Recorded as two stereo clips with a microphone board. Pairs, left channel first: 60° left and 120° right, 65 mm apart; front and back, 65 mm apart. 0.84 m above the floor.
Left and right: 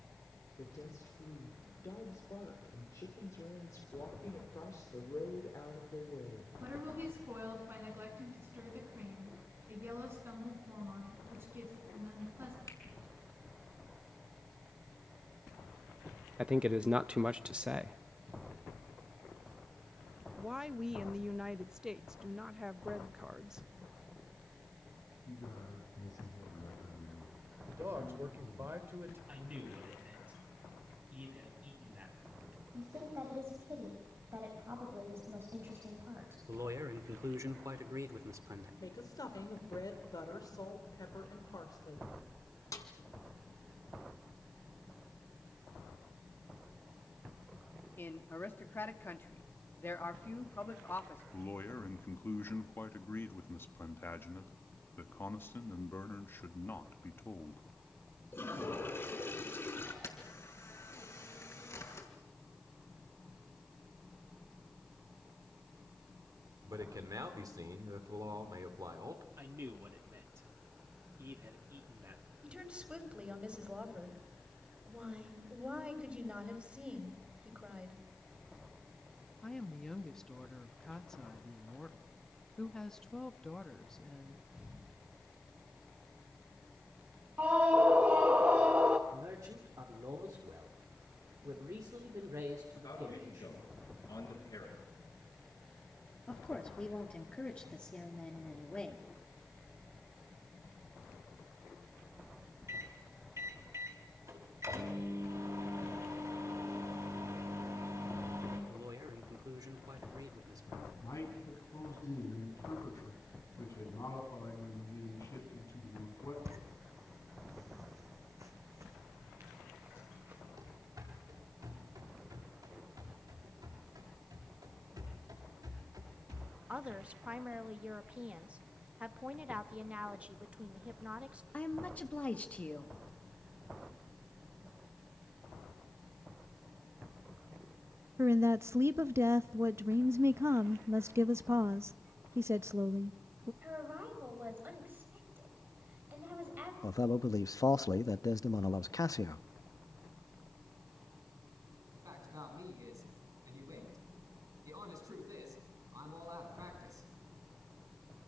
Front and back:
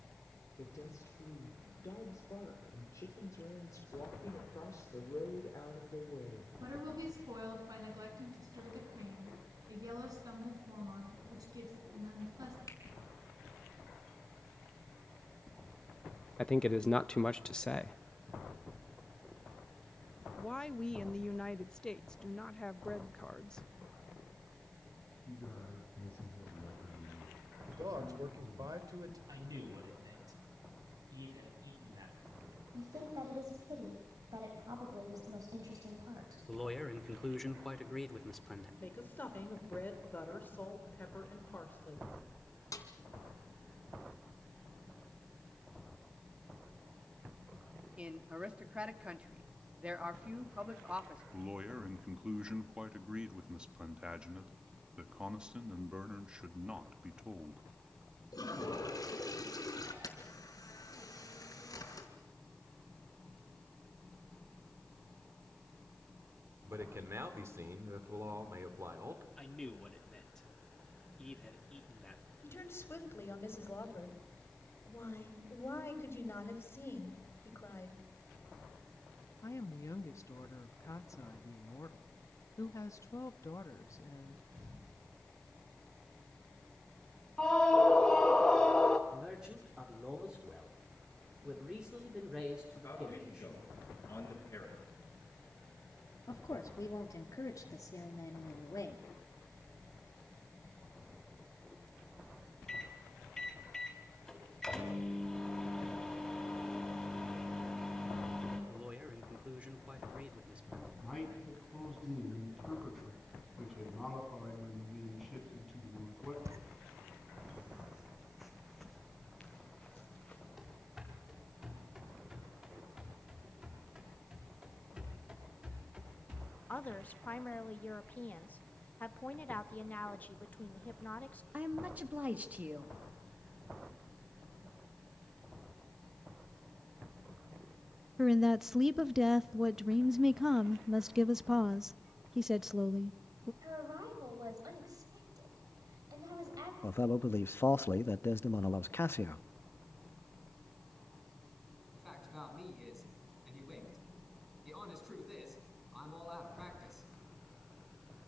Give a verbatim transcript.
The dust flew, dogs barked, and chickens ran squawking across the road out of their way. Butter will be spoiled by neglecting to stir the cream. The yellow scum will form on it, which gives it an unpleasant smell. I think it is not too much to say. Why we in the United States do not have bread cards. You guys missing what you ever knew. Dogs working five to a t- I knew what it meant. He'd have eaten that card. You think that it is a pity, but it probably was the most interesting part. The lawyer, in conclusion, quite agreed with Miss Prendick. Make a stuffing of bread, butter, salt, pepper, and parsley. In aristocratic countries, there are few public offices. The lawyer, in conclusion, quite agreed with Miss Plantagenet that Coniston and Bernard should not be told. But it can now be seen that the law may apply ultimately. I knew what it meant. He'd have eaten that. He turned swiftly on Missus Lawford. Why, why could you not have seen? He cried. I am the youngest daughter of Katsai the Immortal, who has twelve daughters and... merchant of enormous wealth, who had recently been raised to the peerage. On the parrot. Of course, we won't encourage this young man in any way. The lawyer, in conclusion, quite agreed with Miss Prendick. Night had closed in and Turketry, which had modified into being shifted to the northwest. Others, primarily Europeans, have pointed out the analogy between the hypnotics. I am much obliged to you. For in that sleep of death, what dreams may come must give us pause, he said slowly. Her arrival was unexpected, and I was absent. Othello believes falsely that Desdemona loves Cassio. The fact about me is, and he winked, the honest truth is, I'm all out of practice.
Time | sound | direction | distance
0.6 | a woman speaking | 30° left | 3.5 m
6.6 | a woman speaking | 170° right | 8.5 m
12.7 | a finger snap | 35° left | 6 m
16.4 | a man speaking | 65° right | 0.5 m
20.4 | a woman speaking | 55° right | 0.6 m
25.3 | a man speaking | 65° left | 6.5 m
27.7 | a man speaking | 170° right | 3 m
29.3 | a man speaking | 170° left | 7 m
32.7 | a woman speaking | 170° right | 4.5 m
36.5 | a man speaking | 85° right | 2 m
38.8 | a woman speaking | 60° left | 3.5 m
42.7 | a snare drum | 30° left | 2.5 m
48.0 | a man speaking | 110° left | 1.6 m
51.3 | a man speaking | 110° left | 1.4 m
58.3 | a toilet flushing | 10° left | 4.5 m
60.0 | a camera shutter | 20° left | 4.5 m
66.6 | a man speaking | 135° right | 3 m
69.4 | a man speaking | 80° right | 2 m
72.4 | a woman speaking | 45° right | 4 m
79.4 | a woman speaking | 20° right | 1.0 m
84.5 | a thud | 165° left | 8 m
87.4 | a scream | 70° right | 1.2 m
89.1 | a man speaking | 100° right | 3 m
92.8 | a man speaking | 50° left | 10 m
96.3 | a woman speaking | 10° right | 2 m
102.7 | a microwave | 85° right | 5.5 m
108.7 | a man speaking | 110° right | 2 m
111.0 | a man speaking | 90° left | 9 m
116.5 | footsteps | 150° right | 1.8 m
120.6 | running footsteps | 100° right | 8.5 m
126.7 | a woman speaking | 55° right | 1.2 m
131.5 | a woman speaking | 125° left | 1.6 m
138.2 | a woman speaking | 95° right | 0.5 m
143.6 | a woman speaking | 175° right | 5 m
146.8 | a man speaking | 45° left | 0.7 m
151.9 | a man speaking | 95° right | 8.5 m